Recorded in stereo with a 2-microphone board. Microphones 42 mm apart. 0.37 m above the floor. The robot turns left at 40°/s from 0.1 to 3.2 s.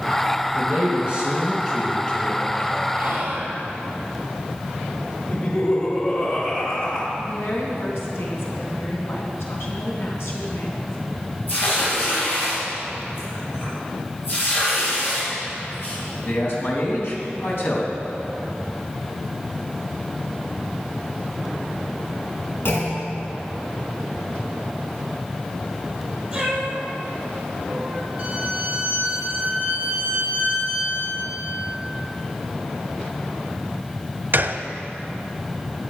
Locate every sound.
0.6 s a man speaking: 130° right, 3.5 m; by 2.9 s 135° left, 3.5 m
2.9 s whispering: 50° right (ahead or behind), 1.6 m; by 3.5 s 45° right (ahead or behind), 1.6 m
5.3 s laughter: 35° left (ahead or behind), 1.5 m
7.2 s a woman speaking: 65° left (ahead or behind), 3 m
11.5 s tearing paper: 45° left (ahead or behind), 5.5 m
16.2 s a man speaking: 55° left (ahead or behind), 3 m
22.6 s a clunk: 55° left (ahead or behind), 3 m
26.3 s a cat meowing: 20° right (ahead or behind), 3 m
28.2 s a violin: 20° right (ahead or behind), 2.5 m
34.3 s a gunshot: 60° right (ahead or behind), 0.6 m